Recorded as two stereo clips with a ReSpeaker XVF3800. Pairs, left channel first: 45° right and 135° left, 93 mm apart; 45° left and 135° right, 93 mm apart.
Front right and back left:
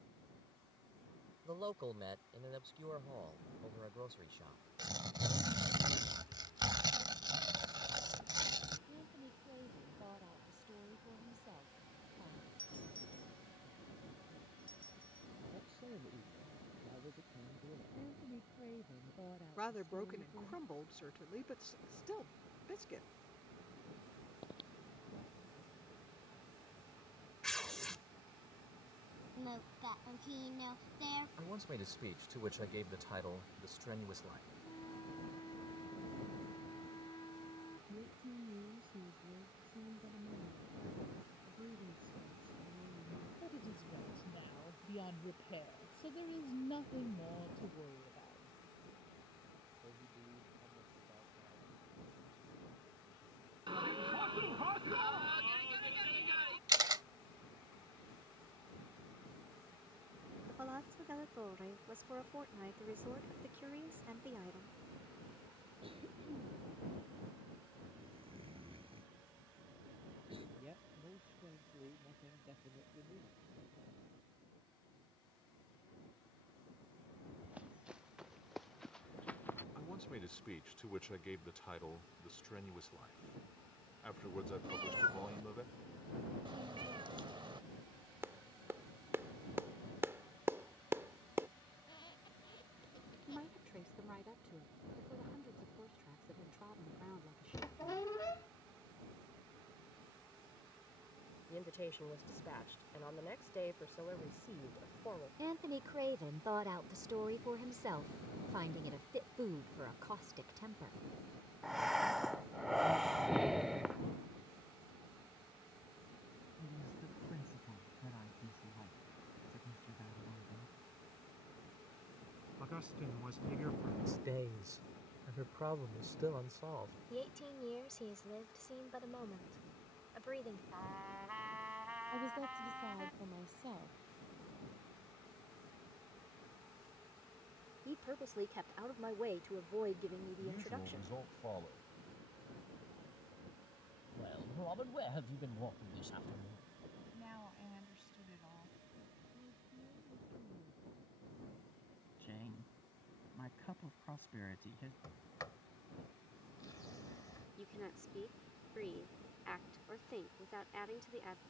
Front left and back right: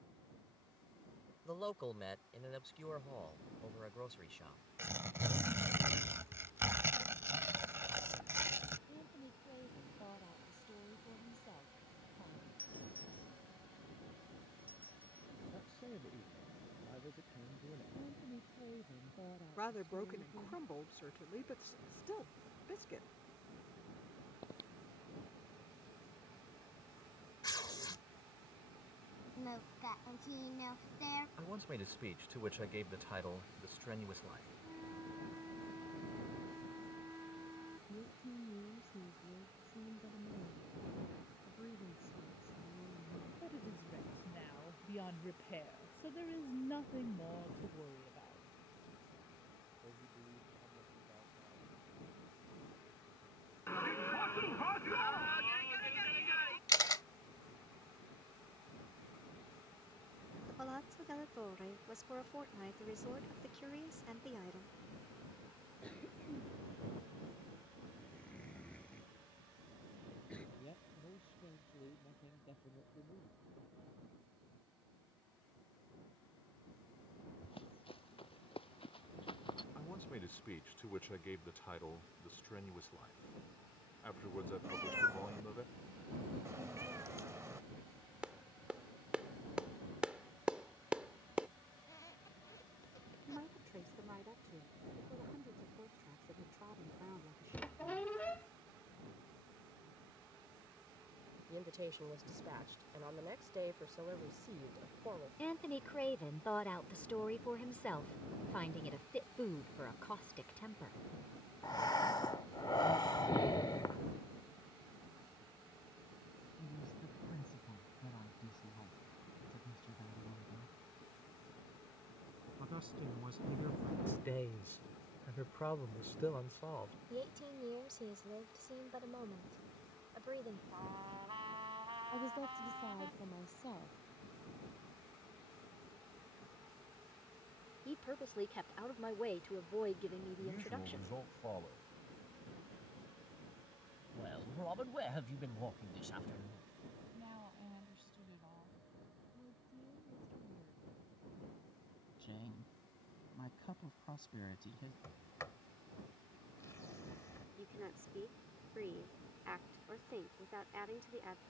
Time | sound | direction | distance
1.4 | a man speaking | 130° left | ?
4.8 | tearing paper | 165° left | ?
8.9 | a woman speaking | 90° left | ?
12.6 | a doorbell | 25° right | ?
15.5 | a man speaking | 125° left | ?
17.9 | a woman speaking | 15° left | ?
19.6 | a woman speaking | 15° left | ?
24.4 | breathing | 5° right | ?
27.4 | tearing paper | 40° left | ?
29.4 | singing | 100° left | ?
31.4 | a man speaking | 165° left | ?
34.6 | a flute | 75° right | ?
37.9 | a woman speaking | 110° left | ?
43.4 | a woman speaking | 20° right | ?
49.8 | a man speaking | 175° left | ?
53.7 | a shout | 110° left | ?
56.7 | a camera shutter | 90° left | ?
60.5 | a woman speaking | 150° left | ?
65.8 | a cough | 125° left | ?
70.6 | a man speaking | 60° left | ?
77.4 | running footsteps | 60° left | ?
79.8 | a man speaking | 20° left | ?
84.6 | a cat meowing | 170° left | ?
88.2 | a clap | 160° left | ?
91.8 | a squeak | 10° right | ?
93.3 | a woman speaking | 155° right | ?
97.5 | a squeak | 20° right | ?
101.5 | a woman speaking | 100° right | ?
105.4 | a woman speaking | 115° left | ?
111.6 | breathing | 50° left | ?
116.6 | a woman speaking | 15° left | ?
122.6 | a man speaking | 150° right | ?
124.1 | a man speaking | 100° left | ?
127.1 | a woman speaking | 130° right | ?
130.7 | a trumpet | 150° right | ?
132.1 | a woman speaking | 95° left | ?
137.8 | a woman speaking | 105° left | ?
140.4 | a man speaking | 5° right | ?
144.2 | a man speaking | 40° right | ?
147.1 | a woman speaking | 145° right | ?
149.3 | a woman speaking | 135° left | ?
152.2 | a woman speaking | 20° left | ?
155.0 | a sliding door | 5° right | ?
157.6 | a woman speaking | 120° right | ?